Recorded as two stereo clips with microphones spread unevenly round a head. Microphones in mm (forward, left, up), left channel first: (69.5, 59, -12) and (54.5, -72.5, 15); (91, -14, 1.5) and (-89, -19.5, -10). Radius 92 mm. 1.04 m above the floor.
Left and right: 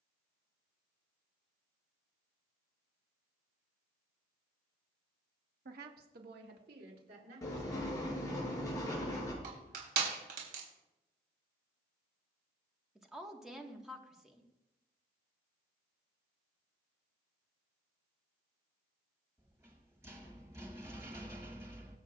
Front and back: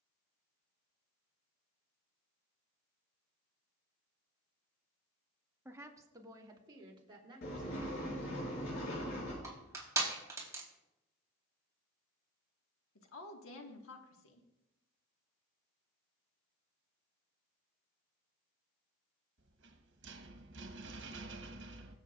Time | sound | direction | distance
5.7 | a woman speaking | 100° right | 1.4 m
7.4 | writing | 15° left | 5.5 m
9.4 | crushing | 105° right | 4 m
12.9 | a woman speaking | 10° right | 1.7 m
19.4 | a rattle | 175° right | 1.1 m